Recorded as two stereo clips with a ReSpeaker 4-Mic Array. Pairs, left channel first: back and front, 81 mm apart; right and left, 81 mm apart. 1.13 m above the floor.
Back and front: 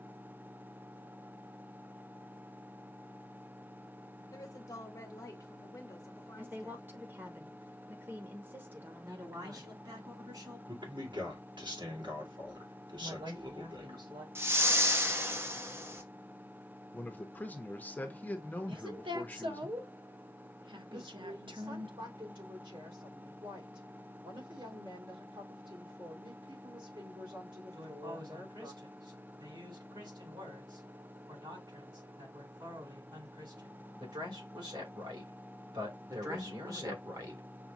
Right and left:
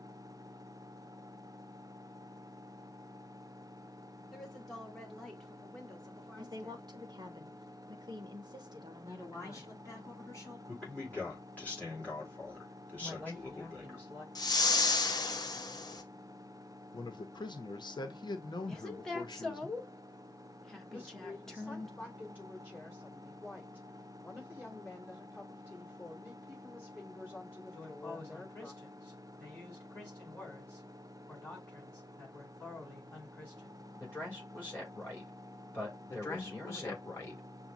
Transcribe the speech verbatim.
There is a dull red light from the windows of the farm. As they walked to the cabin, McLean insisted on another why she looked back over her shoulder. Who can be got to stand Godfather to such a little beggar? One of the prisoners said he had known Isn't her before she so? was... Happy Jack turned back into her chair, something white. One of the young men that had come to tea for you, keeping his fingers onto the floor. To impose on Christians, they used Christian words for doctrines that were thoroughly unchristian. The dress was set right, but the dress was set right,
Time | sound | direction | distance
4.3 | a woman speaking | 170° right | 0.9 m
6.4 | a woman speaking | 65° left | 0.7 m
9.1 | a man speaking | 40° right | 2.5 m
10.7 | a man speaking | 20° right | 2.5 m
13.0 | a woman speaking | 25° right | 4 m
14.3 | a whoosh | 60° right | 0.6 m
16.9 | a man speaking | 115° right | 0.8 m
18.7 | a woman speaking | 5° right | 1.1 m
20.9 | a woman speaking | 20° right | 2.5 m
27.7 | a man speaking | 15° right | 4.5 m
34.0 | a man speaking | 20° right | 3.5 m
36.1 | a man speaking | 35° right | 1.7 m